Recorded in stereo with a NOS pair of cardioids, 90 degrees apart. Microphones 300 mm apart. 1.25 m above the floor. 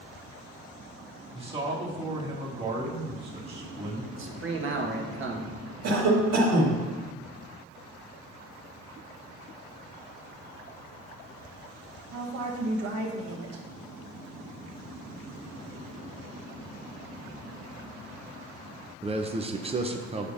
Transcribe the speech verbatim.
He saw before him a garden of such splendor. The supreme hour had come. How far can you drive me in it? But as this excessive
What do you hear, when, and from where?
1.3 s a man speaking: 20° right, 2.5 m
4.1 s a man speaking: 45° right, 1.7 m
5.8 s a cough: 60° right, 2 m
12.1 s a woman speaking: 55° right, 1.7 m
19.0 s a man speaking: 20° right, 0.9 m